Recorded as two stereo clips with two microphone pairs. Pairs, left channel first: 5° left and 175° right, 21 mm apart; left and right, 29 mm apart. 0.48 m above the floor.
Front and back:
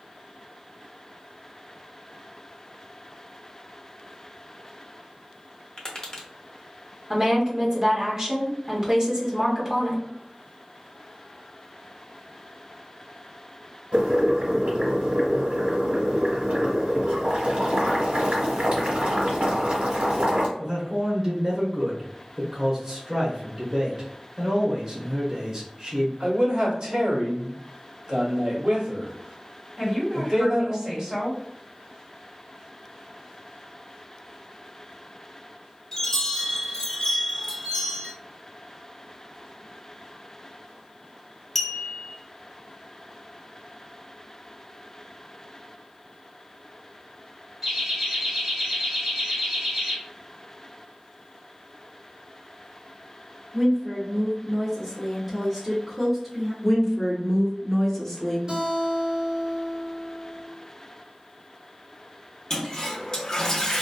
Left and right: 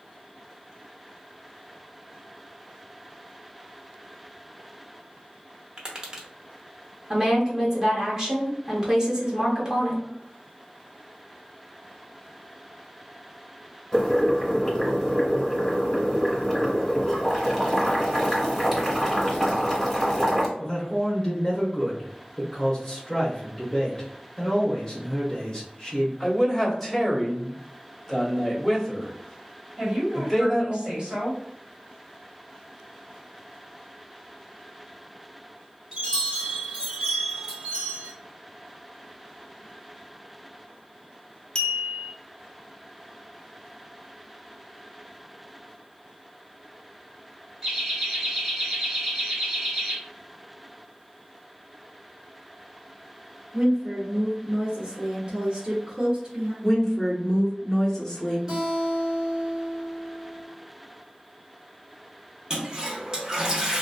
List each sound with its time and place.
5.8 s tapping: 40° right, 0.7 m
7.1 s a woman speaking: 135° right, 1.1 m
13.9 s boiling: 175° right, 1.3 m
20.6 s a man speaking: 140° left, 0.8 m
26.2 s a man speaking: straight behind, 1.5 m
29.8 s a woman speaking: 130° right, 1.8 m
35.9 s a chime: 45° right, 1.6 m
41.5 s a clink: 80° left, 0.6 m
47.6 s laughter: 125° right, 0.8 m
53.5 s a woman speaking: 85° right, 0.8 m
56.6 s a woman speaking: 20° left, 0.8 m
58.5 s a guitar: 140° right, 1.7 m
62.5 s a toilet flushing: 45° right, 0.7 m